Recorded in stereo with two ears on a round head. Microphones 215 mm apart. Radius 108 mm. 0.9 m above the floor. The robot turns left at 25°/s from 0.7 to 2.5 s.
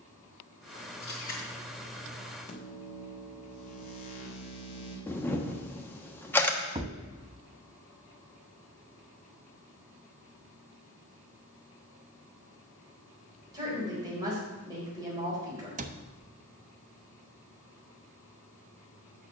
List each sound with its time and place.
1.0 s a camera shutter: 50° left (ahead or behind), 4.5 m; by 1.4 s 40° left (ahead or behind), 4.5 m
2.5 s a microwave: 35° left (ahead or behind), 2.5 m
5.1 s a camera shutter: 10° left (ahead or behind), 1.1 m
6.8 s a thud: 20° right (ahead or behind), 0.8 m
13.5 s a woman speaking: 20° right (ahead or behind), 4.5 m
15.8 s a cupboard door: 35° right (ahead or behind), 0.6 m